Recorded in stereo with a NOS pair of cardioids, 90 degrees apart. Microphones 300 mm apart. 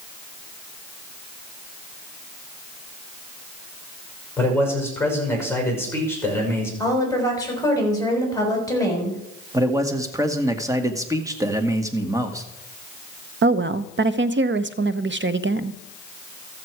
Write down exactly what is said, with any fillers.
But it was his present excited speech that amazed me. All LibriVox recordings are in the public domain. But it was his present excited speech that amazed me most. Oh well, but I fancy her wrist will never be straight again.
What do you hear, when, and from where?
4.4 s a man speaking: 10° left, 5.5 m
6.8 s a woman speaking: 10° left, 5 m
9.5 s a man speaking: 10° right, 1.7 m
13.4 s a woman speaking: 40° right, 0.8 m